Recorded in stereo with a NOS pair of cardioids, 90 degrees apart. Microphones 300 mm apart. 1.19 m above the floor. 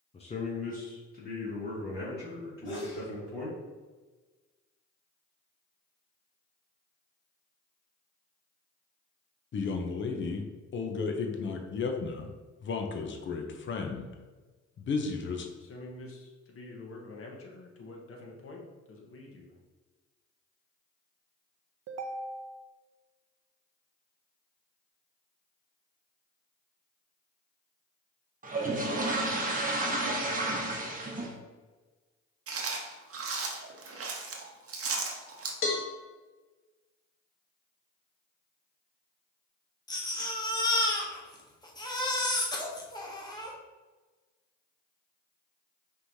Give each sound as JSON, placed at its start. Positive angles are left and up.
{"t": 0.1, "sound": "a man speaking", "azimuth_deg": 20, "distance_m": 0.7}
{"t": 2.6, "sound": "a sneeze", "azimuth_deg": 40, "distance_m": 1.7}
{"t": 9.5, "sound": "a man speaking", "azimuth_deg": 40, "distance_m": 0.7}
{"t": 15.6, "sound": "a man speaking", "azimuth_deg": 50, "distance_m": 1.2}
{"t": 21.9, "sound": "a ringtone", "azimuth_deg": -60, "distance_m": 0.6}
{"t": 28.4, "sound": "a toilet flushing", "azimuth_deg": -30, "distance_m": 0.9}
{"t": 32.5, "sound": "chewing", "azimuth_deg": -50, "distance_m": 0.9}
{"t": 35.6, "sound": "a cowbell", "azimuth_deg": 45, "distance_m": 1.1}
{"t": 39.9, "sound": "a baby crying", "azimuth_deg": 15, "distance_m": 1.1}